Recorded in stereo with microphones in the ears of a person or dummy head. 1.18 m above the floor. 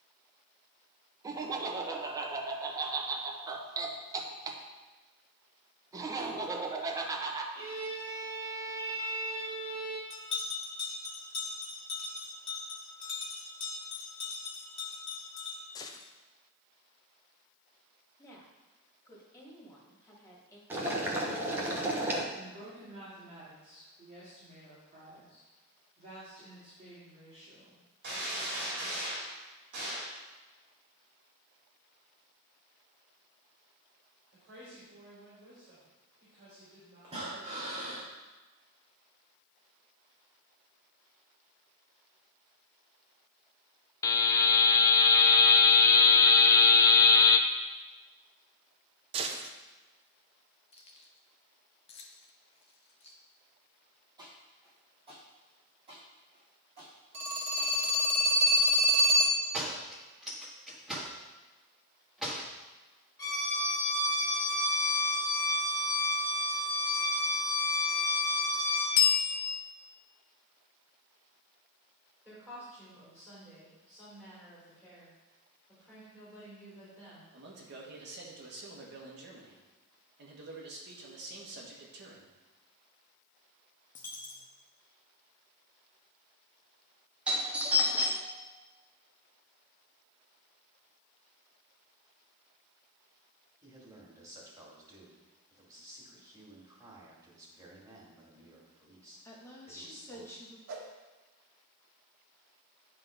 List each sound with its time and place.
1.2 s laughter: 20° right (ahead or behind), 1.1 m
7.5 s a violin: 15° right (ahead or behind), 1.1 m
10.1 s a bell: 30° left (ahead or behind), 1.3 m
15.8 s a gunshot: 15° left (ahead or behind), 0.6 m
18.2 s a woman speaking: 15° left (ahead or behind), 1.8 m
20.7 s boiling: 15° right (ahead or behind), 1.2 m
22.3 s a woman speaking: 35° right (ahead or behind), 3.5 m
28.0 s a gunshot: 60° right (ahead or behind), 2.5 m
34.3 s a woman speaking: 50° right (ahead or behind), 3.5 m
37.0 s breathing: 30° right (ahead or behind), 2.5 m
44.0 s a buzzer: 15° left (ahead or behind), 0.6 m
49.1 s a gunshot: 30° right (ahead or behind), 0.8 m
50.7 s keys jangling: 30° left (ahead or behind), 0.8 m
54.2 s footsteps: 20° right (ahead or behind), 3 m; by 57.7 s 35° right (ahead or behind), 4.5 m
57.1 s a phone ringing: 15° right (ahead or behind), 1.4 m
59.5 s a door slam: centre (ahead or behind), 1.4 m
63.2 s a violin: 15° left (ahead or behind), 2.5 m
69.0 s a bell: 65° left (ahead or behind), 1.1 m
72.2 s a woman speaking: 10° right (ahead or behind), 4 m
77.3 s a man speaking: 55° right (ahead or behind), 1.8 m
84.0 s a dropped coin: 15° left (ahead or behind), 0.7 m
87.3 s a doorbell: 10° right (ahead or behind), 1.0 m
93.6 s a man speaking: 20° right (ahead or behind), 2 m
99.2 s a woman speaking: 10° left (ahead or behind), 1.6 m
100.7 s a whoosh: 80° right, 1.4 m